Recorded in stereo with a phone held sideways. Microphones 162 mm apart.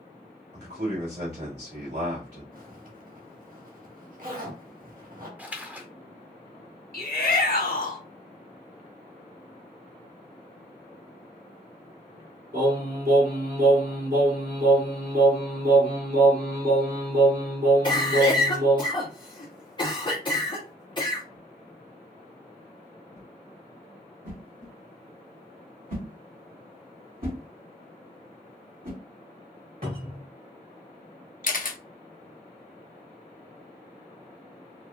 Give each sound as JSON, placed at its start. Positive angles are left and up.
{"t": 0.5, "sound": "a man speaking", "side_deg": -80, "distance_m": 2.5}
{"t": 2.5, "sound": "a zipper", "side_deg": -60, "distance_m": 1.1}
{"t": 5.4, "sound": "a splash", "side_deg": -10, "distance_m": 0.6}
{"t": 6.9, "sound": "a shout", "side_deg": 70, "distance_m": 1.2}
{"t": 12.5, "sound": "singing", "side_deg": -70, "distance_m": 2.5}
{"t": 17.8, "sound": "a cough", "side_deg": 30, "distance_m": 0.9}
{"t": 21.3, "sound": "a whoosh", "side_deg": 55, "distance_m": 1.2}
{"t": 24.2, "sound": "a whoosh", "side_deg": -65, "distance_m": 2.5}
{"t": 29.8, "sound": "a cupboard door", "side_deg": -65, "distance_m": 1.7}
{"t": 31.4, "sound": "a camera shutter", "side_deg": 55, "distance_m": 0.6}